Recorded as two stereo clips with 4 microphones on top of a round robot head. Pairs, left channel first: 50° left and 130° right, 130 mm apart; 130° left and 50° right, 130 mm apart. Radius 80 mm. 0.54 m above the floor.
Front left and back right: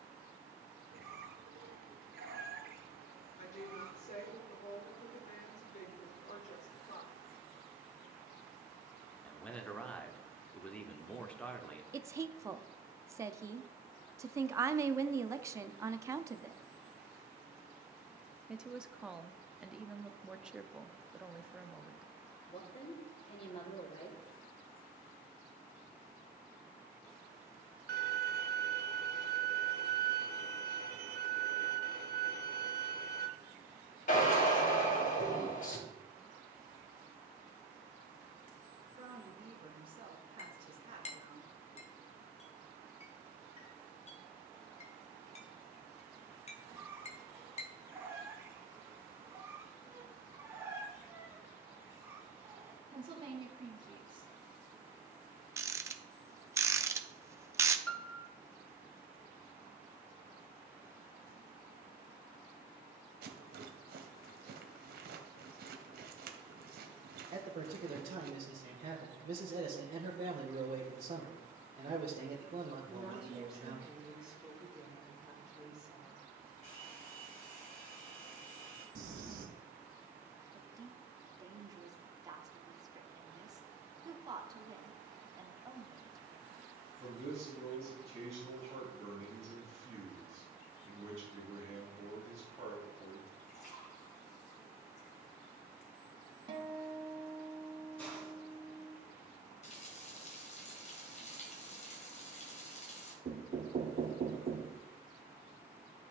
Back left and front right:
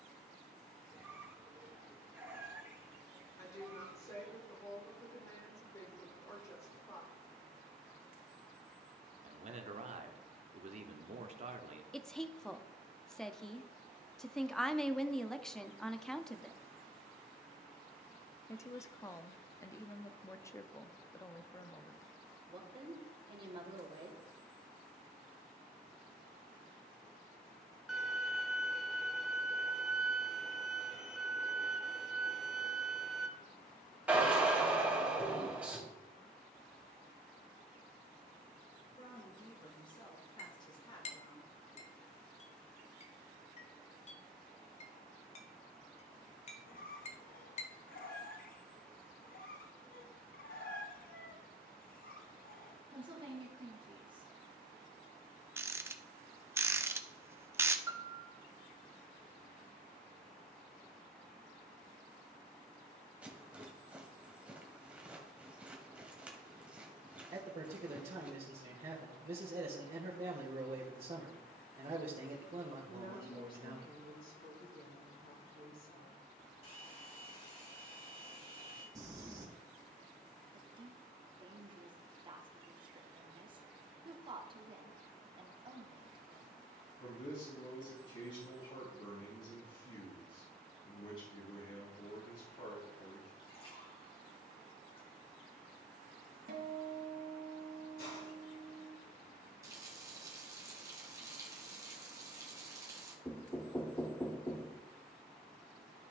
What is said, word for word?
I do not say that the bulk of the demands of David are justified. And when it arrived, it was even more startling. It's hateful, said he, to think I may win the election on account of it. And he was calm and even looked more cheerful, but only for a moment. What then? Can you muddle away? Pennsylvania cream cheese. At the particular time this incident happened, Missus Edison and her family were away for the summer, and I was staying at the Glenmont home on Eagles Mountain. From this arose occasional heartburnings and feuds, in which Abraham bore his part for it.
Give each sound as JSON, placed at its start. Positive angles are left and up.
{"t": 0.9, "sound": "a squeak", "azimuth_deg": -125, "distance_m": 1.0}
{"t": 3.4, "sound": "a woman speaking", "azimuth_deg": 65, "distance_m": 1.8}
{"t": 9.2, "sound": "a man speaking", "azimuth_deg": -30, "distance_m": 1.2}
{"t": 11.9, "sound": "a woman speaking", "azimuth_deg": -150, "distance_m": 0.6}
{"t": 18.5, "sound": "a woman speaking", "azimuth_deg": 155, "distance_m": 0.6}
{"t": 22.5, "sound": "a woman speaking", "azimuth_deg": 0, "distance_m": 2.5}
{"t": 27.9, "sound": "a violin", "azimuth_deg": -135, "distance_m": 0.8}
{"t": 34.1, "sound": "a drill", "azimuth_deg": 30, "distance_m": 3.0}
{"t": 39.0, "sound": "a woman speaking", "azimuth_deg": -175, "distance_m": 1.5}
{"t": 40.4, "sound": "a clink", "azimuth_deg": 90, "distance_m": 1.1}
{"t": 46.6, "sound": "a squeak", "azimuth_deg": 155, "distance_m": 1.2}
{"t": 52.9, "sound": "a woman speaking", "azimuth_deg": -90, "distance_m": 1.6}
{"t": 55.6, "sound": "a rattle", "azimuth_deg": -95, "distance_m": 0.8}
{"t": 57.9, "sound": "a piano", "azimuth_deg": -25, "distance_m": 0.8}
{"t": 63.2, "sound": "a rattle", "azimuth_deg": -130, "distance_m": 1.1}
{"t": 67.3, "sound": "a man speaking", "azimuth_deg": -95, "distance_m": 2.0}
{"t": 72.9, "sound": "a woman speaking", "azimuth_deg": 145, "distance_m": 4.5}
{"t": 76.6, "sound": "a hair dryer", "azimuth_deg": 85, "distance_m": 4.0}
{"t": 79.0, "sound": "crumpling", "azimuth_deg": -115, "distance_m": 2.0}
{"t": 80.5, "sound": "a woman speaking", "azimuth_deg": -85, "distance_m": 1.5}
{"t": 87.0, "sound": "a man speaking", "azimuth_deg": 165, "distance_m": 3.0}
{"t": 93.4, "sound": "a splash", "azimuth_deg": 80, "distance_m": 2.5}
{"t": 96.5, "sound": "a guitar", "azimuth_deg": -75, "distance_m": 1.3}
{"t": 98.0, "sound": "a hiss", "azimuth_deg": 130, "distance_m": 3.5}
{"t": 99.6, "sound": "a running tap", "azimuth_deg": 15, "distance_m": 1.9}
{"t": 103.2, "sound": "knocking", "azimuth_deg": -155, "distance_m": 0.7}